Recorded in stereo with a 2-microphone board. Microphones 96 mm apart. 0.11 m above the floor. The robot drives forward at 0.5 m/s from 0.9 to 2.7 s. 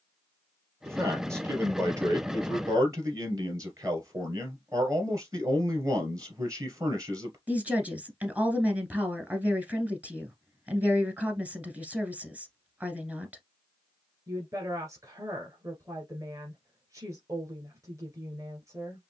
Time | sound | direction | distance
0.8 | a man speaking | 25° right (ahead or behind) | 2.5 m
7.5 | a woman speaking | 15° right (ahead or behind) | 1.2 m
14.3 | a woman speaking | 35° right (ahead or behind) | 1.7 m